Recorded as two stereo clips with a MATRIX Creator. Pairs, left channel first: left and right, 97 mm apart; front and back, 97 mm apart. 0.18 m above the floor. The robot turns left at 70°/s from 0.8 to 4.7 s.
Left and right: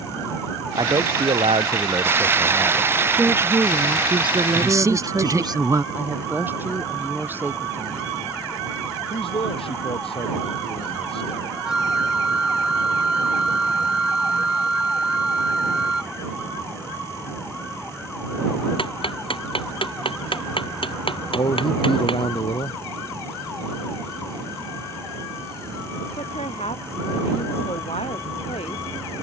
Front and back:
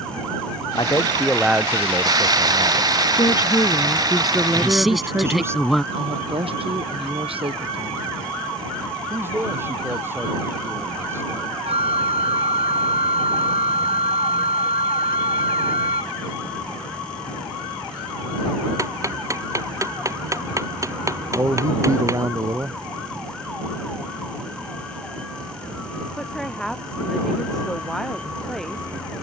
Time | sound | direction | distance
0.8 | a man speaking | 50° right | ?
3.1 | a woman speaking | 15° right | ?
4.5 | a man speaking | 85° right | ?
5.9 | a woman speaking | 160° right | ?
9.1 | a man speaking | 110° left | ?
11.6 | a flute | 175° right | ?
18.8 | ticking | 120° left | ?
21.3 | a man speaking | 120° left | ?
26.2 | a woman speaking | 85° left | ?